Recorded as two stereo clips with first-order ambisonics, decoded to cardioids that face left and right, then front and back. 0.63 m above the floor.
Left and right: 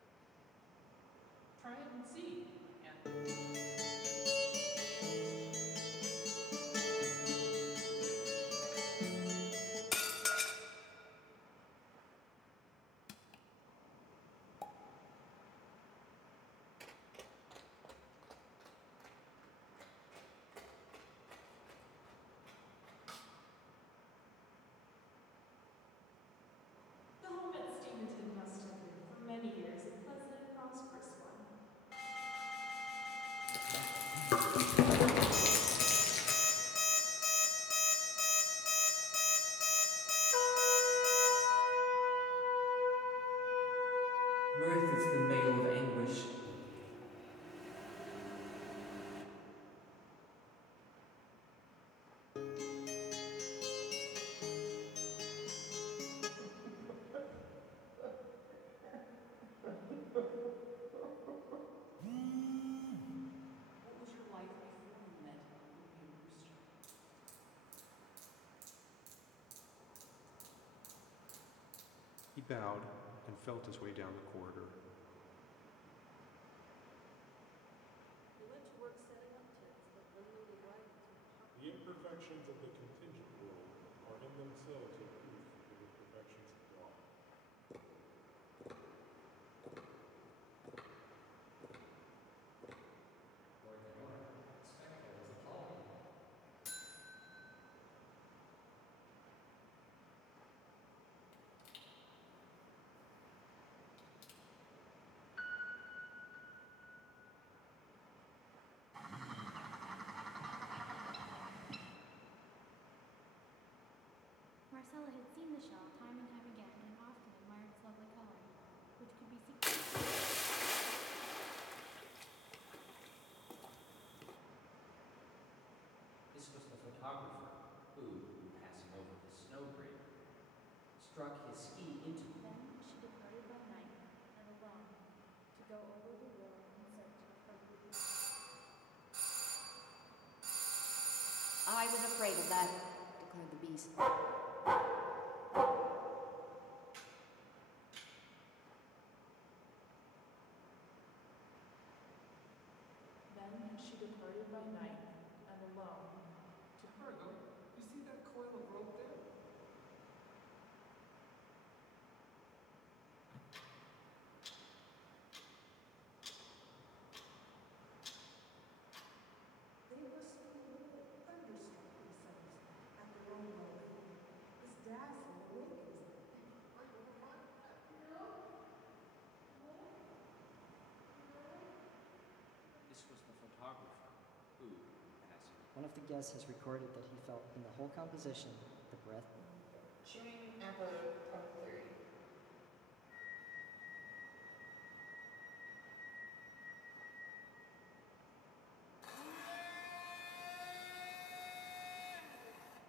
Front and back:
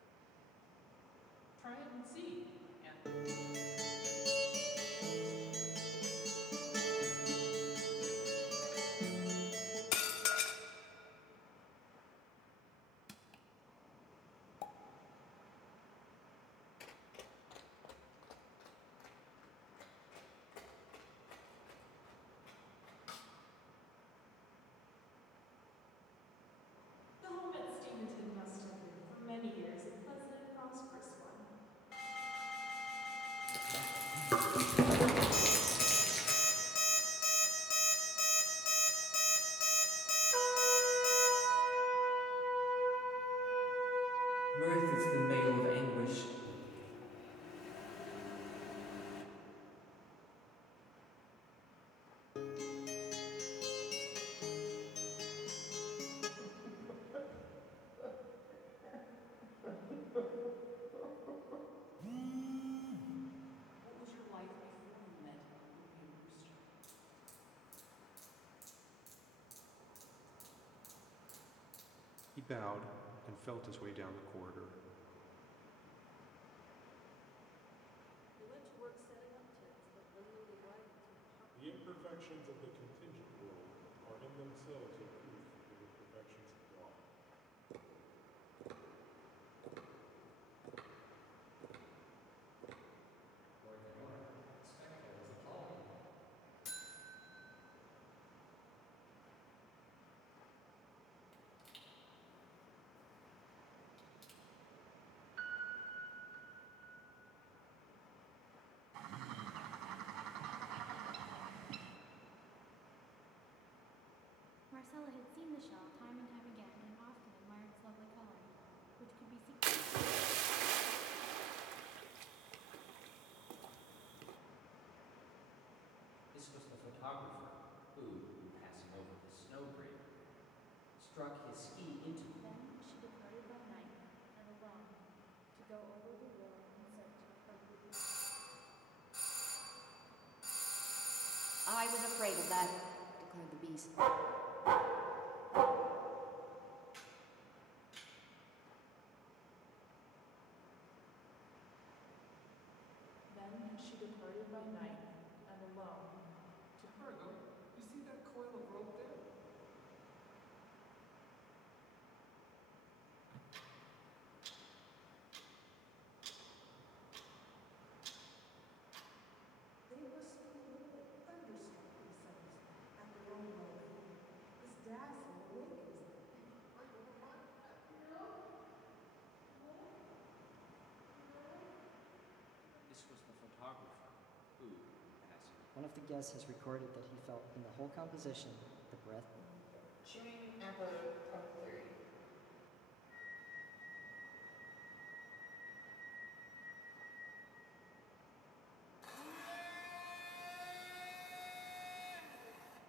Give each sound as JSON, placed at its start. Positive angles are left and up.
{"t": 1.6, "sound": "a woman speaking", "azimuth_deg": -20, "distance_m": 3.5}
{"t": 3.0, "sound": "a guitar", "azimuth_deg": 95, "distance_m": 1.2}
{"t": 9.9, "sound": "dishes clattering", "azimuth_deg": 20, "distance_m": 0.6}
{"t": 13.1, "sound": "crushing", "azimuth_deg": 80, "distance_m": 0.6}
{"t": 14.6, "sound": "a pop", "azimuth_deg": 10, "distance_m": 0.6}
{"t": 16.8, "sound": "running footsteps", "azimuth_deg": -25, "distance_m": 0.7}
{"t": 23.1, "sound": "a snare drum", "azimuth_deg": -15, "distance_m": 1.0}
{"t": 27.2, "sound": "a woman speaking", "azimuth_deg": 20, "distance_m": 5.5}
{"t": 31.9, "sound": "an alarm", "azimuth_deg": 40, "distance_m": 2.5}
{"t": 33.5, "sound": "chewing", "azimuth_deg": 80, "distance_m": 1.9}
{"t": 35.3, "sound": "an alarm clock", "azimuth_deg": 25, "distance_m": 3.5}
{"t": 40.3, "sound": "a trumpet", "azimuth_deg": 80, "distance_m": 2.0}
{"t": 44.5, "sound": "a man speaking", "azimuth_deg": -20, "distance_m": 4.0}
{"t": 46.5, "sound": "a microwave", "azimuth_deg": -10, "distance_m": 1.1}
{"t": 52.4, "sound": "a guitar", "azimuth_deg": 45, "distance_m": 0.7}
{"t": 56.4, "sound": "laughter", "azimuth_deg": -85, "distance_m": 1.7}
{"t": 62.0, "sound": "a phone buzzing", "azimuth_deg": -100, "distance_m": 1.0}
{"t": 63.8, "sound": "a woman speaking", "azimuth_deg": -20, "distance_m": 4.0}
{"t": 66.8, "sound": "dripping", "azimuth_deg": -90, "distance_m": 3.0}
{"t": 72.4, "sound": "a man speaking", "azimuth_deg": 100, "distance_m": 0.8}
{"t": 78.4, "sound": "a woman speaking", "azimuth_deg": -60, "distance_m": 1.7}
{"t": 81.5, "sound": "a man speaking", "azimuth_deg": -100, "distance_m": 2.5}
{"t": 87.7, "sound": "tapping", "azimuth_deg": 180, "distance_m": 1.9}
{"t": 93.6, "sound": "a man speaking", "azimuth_deg": 45, "distance_m": 5.5}
{"t": 96.7, "sound": "a buzzer", "azimuth_deg": 35, "distance_m": 2.5}
{"t": 101.3, "sound": "a pop", "azimuth_deg": 85, "distance_m": 2.5}
{"t": 105.4, "sound": "a piano", "azimuth_deg": 160, "distance_m": 3.5}
{"t": 108.9, "sound": "a bird", "azimuth_deg": -165, "distance_m": 0.8}
{"t": 114.7, "sound": "a woman speaking", "azimuth_deg": -120, "distance_m": 1.3}
{"t": 119.6, "sound": "a splash", "azimuth_deg": 175, "distance_m": 0.6}
{"t": 126.3, "sound": "a man speaking", "azimuth_deg": 5, "distance_m": 4.5}
{"t": 132.4, "sound": "a woman speaking", "azimuth_deg": -130, "distance_m": 2.0}
{"t": 137.9, "sound": "a doorbell", "azimuth_deg": -75, "distance_m": 3.5}
{"t": 141.7, "sound": "a woman speaking", "azimuth_deg": 95, "distance_m": 0.9}
{"t": 144.0, "sound": "a dog barking", "azimuth_deg": -170, "distance_m": 1.4}
{"t": 146.9, "sound": "a camera shutter", "azimuth_deg": -85, "distance_m": 3.5}
{"t": 153.3, "sound": "a woman speaking", "azimuth_deg": 60, "distance_m": 2.0}
{"t": 157.0, "sound": "a man speaking", "azimuth_deg": -110, "distance_m": 4.0}
{"t": 163.3, "sound": "ticking", "azimuth_deg": 160, "distance_m": 1.8}
{"t": 169.9, "sound": "a woman speaking", "azimuth_deg": -100, "distance_m": 4.5}
{"t": 176.3, "sound": "a man speaking", "azimuth_deg": -75, "distance_m": 5.0}
{"t": 177.9, "sound": "a child speaking", "azimuth_deg": 5, "distance_m": 2.5}
{"t": 182.9, "sound": "a man speaking", "azimuth_deg": 40, "distance_m": 1.2}
{"t": 185.8, "sound": "a man speaking", "azimuth_deg": -130, "distance_m": 0.9}
{"t": 189.3, "sound": "chewing", "azimuth_deg": -50, "distance_m": 1.5}
{"t": 193.1, "sound": "a flute", "azimuth_deg": 60, "distance_m": 3.0}
{"t": 199.0, "sound": "a blender", "azimuth_deg": 70, "distance_m": 1.1}